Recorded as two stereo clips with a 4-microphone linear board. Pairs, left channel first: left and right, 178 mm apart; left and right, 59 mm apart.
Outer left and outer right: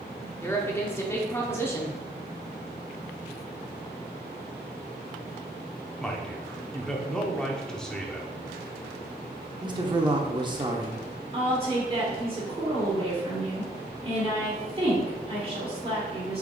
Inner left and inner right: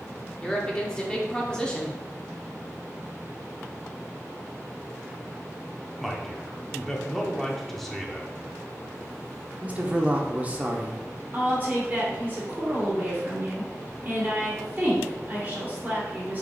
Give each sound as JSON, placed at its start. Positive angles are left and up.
{"t": 0.4, "sound": "a woman speaking", "side_deg": 15, "distance_m": 0.7}
{"t": 6.0, "sound": "a man speaking", "side_deg": 5, "distance_m": 0.7}
{"t": 9.6, "sound": "a man speaking", "side_deg": -25, "distance_m": 0.7}
{"t": 11.3, "sound": "a woman speaking", "side_deg": -35, "distance_m": 1.7}